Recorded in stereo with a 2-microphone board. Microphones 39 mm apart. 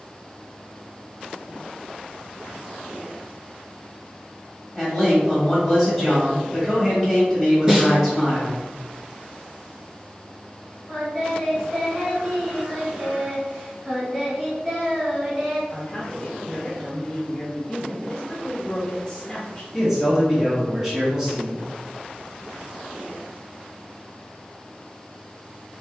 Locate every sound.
4.8 s a man speaking: 10° right (ahead or behind), 1.2 m
7.7 s a snare drum: 20° right (ahead or behind), 1.7 m
10.9 s singing: 15° right (ahead or behind), 1.0 m
15.7 s a woman speaking: 5° left (ahead or behind), 0.6 m
19.7 s a man speaking: 15° right (ahead or behind), 1.4 m